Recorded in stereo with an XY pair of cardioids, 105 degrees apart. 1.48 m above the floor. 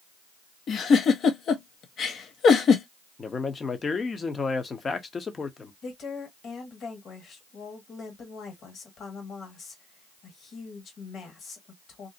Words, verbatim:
Never mention my theories until I have some facts to support them. Victor and Vanquished rolled limp and lifeless upon the moss, a huge mass of torn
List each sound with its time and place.
0.7 s a giggle: 55° left, 0.7 m
3.2 s a man speaking: 30° left, 0.7 m
5.8 s a woman speaking: 55° left, 1.7 m